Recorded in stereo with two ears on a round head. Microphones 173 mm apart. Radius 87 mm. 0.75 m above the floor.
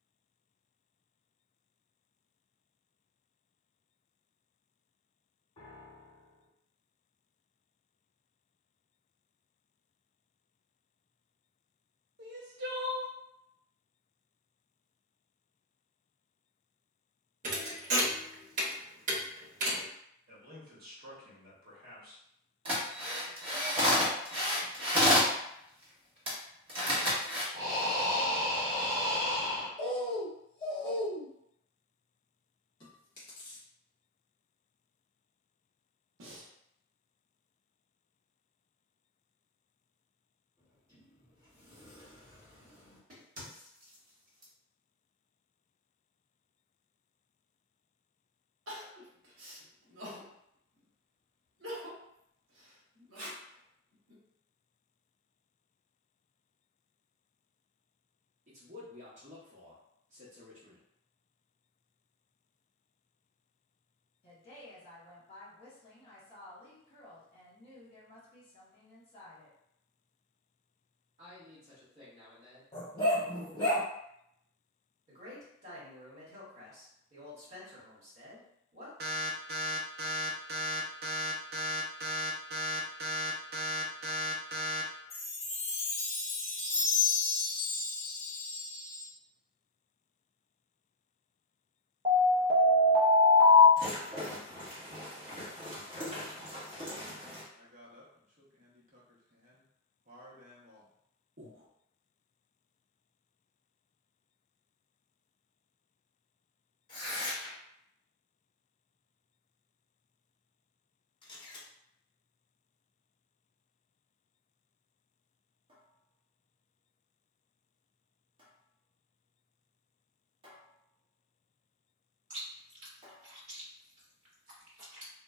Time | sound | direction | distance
5.6 | a piano | 30° left (ahead or behind) | 0.8 m
12.2 | crying | 55° right (ahead or behind) | 0.6 m
17.4 | a thud | 40° right (ahead or behind) | 0.6 m
20.3 | a man speaking | 50° right (ahead or behind) | 1.0 m
22.6 | a drill | 30° right (ahead or behind) | 0.9 m
27.5 | breathing | 30° right (ahead or behind) | 1.7 m
29.8 | a bird | 20° left (ahead or behind) | 1.2 m
32.8 | chewing | 25° left (ahead or behind) | 1.3 m
36.2 | breathing | 70° right (ahead or behind) | 0.5 m
40.6 | a sliding door | 10° right (ahead or behind) | 1.4 m
43.1 | a crack | 40° right (ahead or behind) | 1.3 m
48.7 | crying | 75° right (ahead or behind) | 0.9 m
53.1 | tape being pulled | 45° right (ahead or behind) | 1.1 m
58.5 | a man speaking | 40° right (ahead or behind) | 0.8 m
64.2 | a woman speaking | 30° left (ahead or behind) | 1.1 m
71.2 | a man speaking | 30° right (ahead or behind) | 1.7 m
72.7 | a dog barking | 25° left (ahead or behind) | 1.2 m
75.1 | a man speaking | 35° right (ahead or behind) | 1.4 m
79.0 | an alarm | 50° right (ahead or behind) | 0.6 m
85.1 | a chime | 35° left (ahead or behind) | 1.0 m
92.0 | an alarm | 30° right (ahead or behind) | 0.8 m
93.8 | a rattle | 35° right (ahead or behind) | 1.6 m
97.5 | a man speaking | 40° right (ahead or behind) | 0.7 m
101.4 | breathing | 50° right (ahead or behind) | 0.8 m
106.9 | tearing paper | 25° left (ahead or behind) | 1.6 m
111.2 | a camera shutter | 25° left (ahead or behind) | 0.6 m
115.7 | a cupboard door | 25° right (ahead or behind) | 0.7 m
122.3 | chewing | 45° right (ahead or behind) | 1.1 m